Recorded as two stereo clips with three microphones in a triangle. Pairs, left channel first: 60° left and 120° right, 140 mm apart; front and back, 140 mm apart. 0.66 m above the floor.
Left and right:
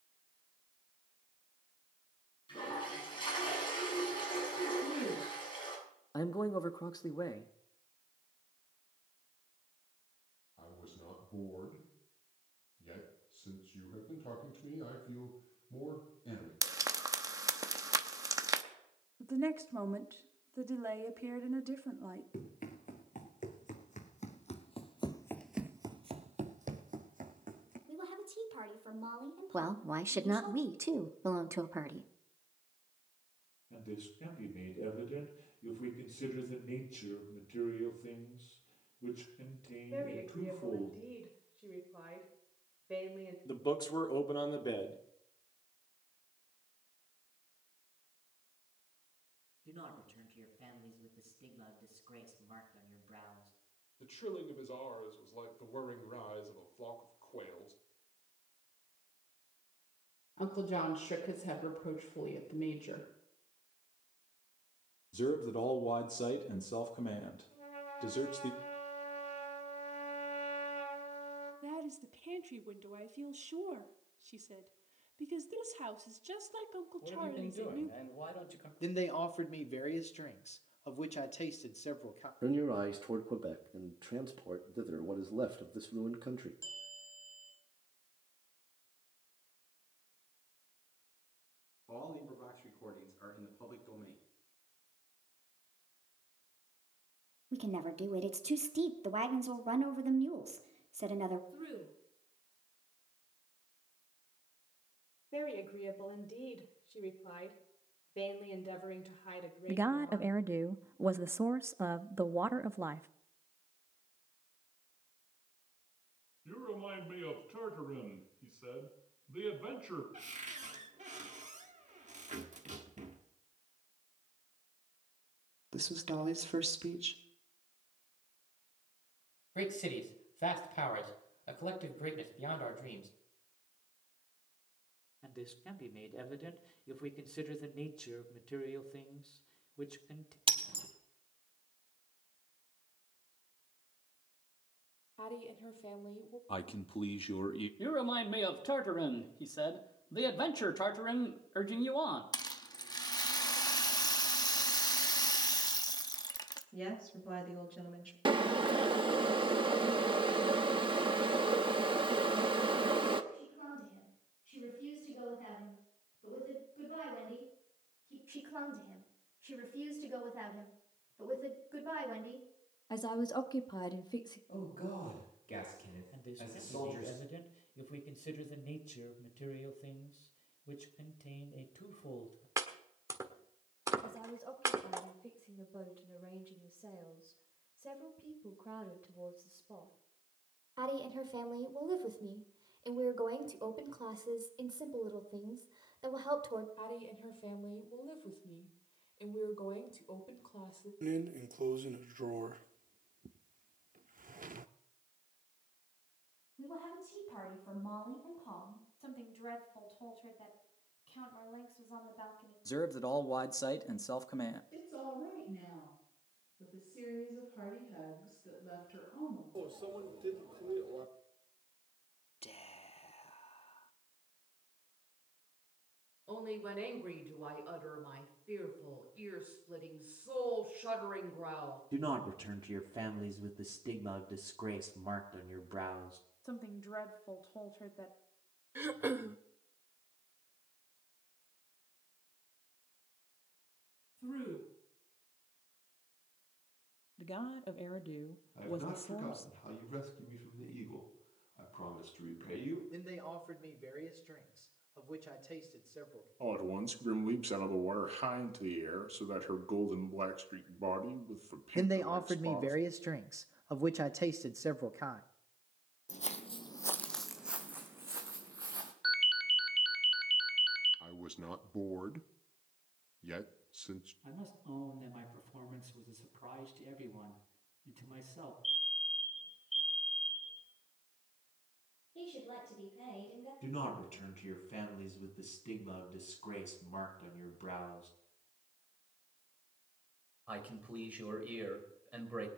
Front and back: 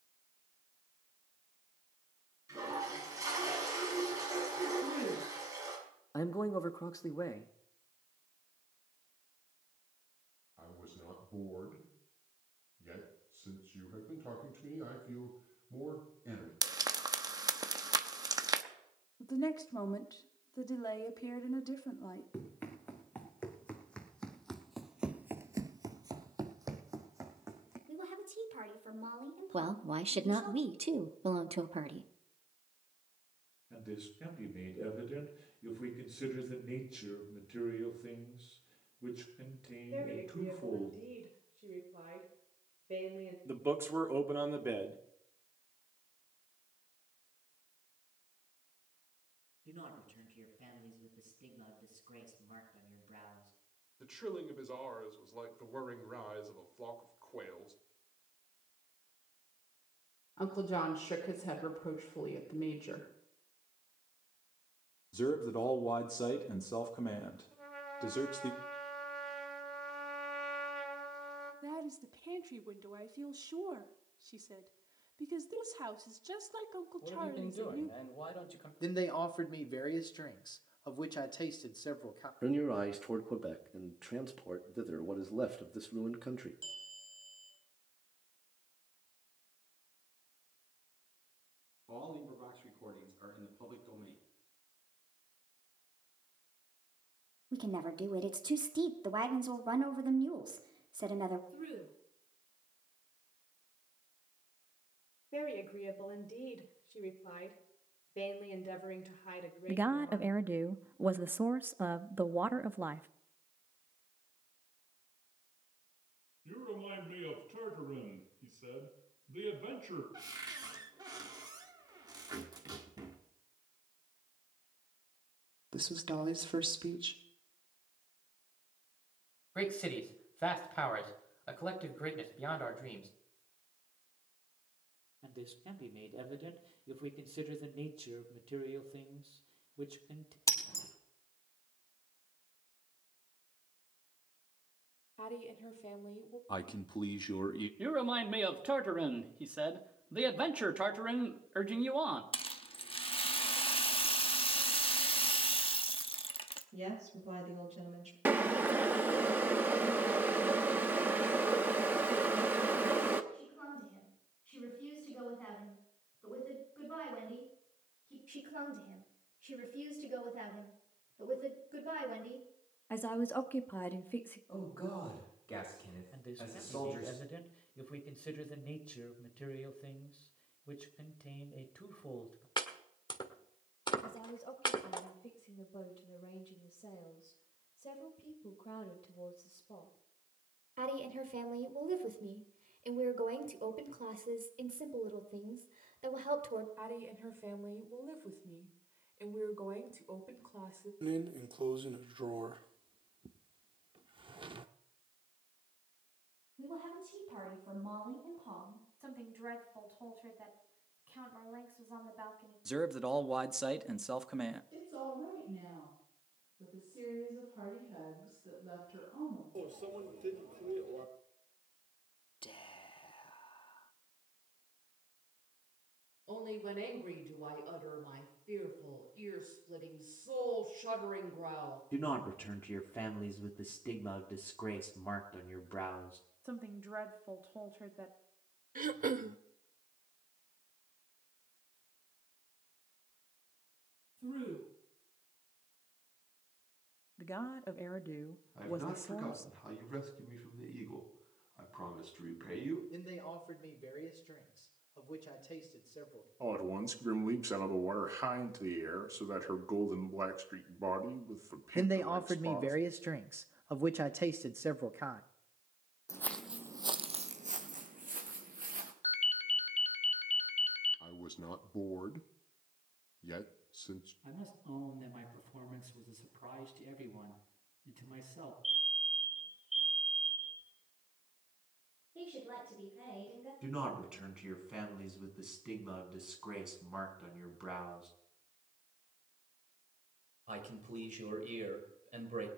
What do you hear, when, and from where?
2.5 s a toilet flushing: 115° left, 7 m
4.8 s a woman speaking: 110° left, 6.5 m
6.1 s a man speaking: 35° left, 0.9 m
10.6 s a man speaking: 110° left, 4 m
16.6 s frying: 155° right, 0.9 m
19.2 s a woman speaking: 55° right, 1.4 m
22.3 s running footsteps: 80° left, 3.5 m; by 27.8 s 115° right, 2.5 m
27.9 s a woman speaking: 160° right, 2 m
29.5 s a woman speaking: 175° left, 0.9 m
33.7 s a man speaking: 95° left, 9.5 m
39.9 s a woman speaking: 160° left, 3 m
43.5 s a man speaking: 110° left, 1.7 m
49.6 s a man speaking: 160° right, 7.5 m
54.0 s a man speaking: 95° left, 2.5 m
60.4 s a woman speaking: 60° left, 2.5 m
65.1 s a man speaking: 60° left, 1.2 m
67.5 s a trumpet: 90° left, 3 m
71.6 s a woman speaking: 125° right, 1.1 m
77.0 s a man speaking: 50° left, 2.5 m
78.8 s a man speaking: 50° left, 1.1 m
82.4 s a man speaking: 95° right, 1.1 m
86.6 s a bell: 125° left, 5 m
91.9 s a man speaking: 130° left, 7 m
97.5 s a woman speaking: 130° right, 1.4 m
101.5 s a woman speaking: 175° right, 6.5 m
105.3 s a woman speaking: 30° left, 1.8 m
109.7 s a woman speaking: 140° right, 0.5 m
116.5 s a man speaking: 160° left, 6.5 m
120.1 s a cupboard door: 125° right, 1.5 m
125.7 s a woman speaking: 140° right, 1.5 m
129.6 s a man speaking: 80° left, 3.5 m
135.2 s a man speaking: 145° left, 1.9 m
140.5 s breaking glass: 65° right, 3 m
145.2 s a woman speaking: 20° left, 1.7 m
146.5 s a man speaking: 40° left, 0.9 m
147.8 s a man speaking: 105° left, 1.5 m
152.3 s a rattle: 15° left, 0.8 m
156.7 s a woman speaking: 140° left, 7.5 m
158.2 s boiling: 115° right, 1.0 m
163.3 s a woman speaking: 80° left, 7.5 m
168.3 s a woman speaking: 170° left, 4.5 m
172.9 s a woman speaking: 60° left, 1.1 m
174.5 s a man speaking: 70° left, 4 m
176.1 s a man speaking: 80° left, 3 m
182.6 s chopping: 55° right, 1.4 m
184.0 s a woman speaking: 45° right, 2.5 m
190.8 s a woman speaking: 175° right, 1.9 m
196.8 s a woman speaking: 110° left, 2.5 m
201.0 s a drawer: 130° right, 0.6 m
206.6 s a woman speaking: 125° left, 4.5 m
209.0 s a woman speaking: 105° left, 5.5 m
212.7 s a man speaking: 95° left, 0.8 m
214.7 s a woman speaking: 125° left, 10 m
219.6 s a microwave: 170° right, 1.8 m
222.4 s whispering: 40° left, 0.7 m
226.3 s a woman speaking: 165° left, 7.5 m
231.9 s a man speaking: 70° right, 1.6 m
236.4 s a woman speaking: 115° left, 1.3 m
238.8 s throat clearing: 170° left, 0.7 m
244.2 s a woman speaking: 130° left, 5.5 m
247.2 s a woman speaking: 65° left, 0.9 m
248.6 s a man speaking: 95° left, 6 m
252.9 s a man speaking: 50° right, 2.5 m
256.4 s a man speaking: 120° right, 1.4 m
261.8 s a man speaking: 140° right, 0.5 m
266.1 s footsteps: 65° left, 1.3 m; by 268.9 s 175° left, 3.5 m
269.0 s a ringtone: 30° right, 0.7 m
271.0 s a man speaking: 40° right, 0.7 m
274.2 s a man speaking: 155° right, 6 m
278.6 s a fire alarm: 90° left, 4.5 m
282.1 s a woman speaking: 105° left, 10 m
283.6 s a man speaking: 95° left, 6.5 m
290.5 s a man speaking: 160° left, 4 m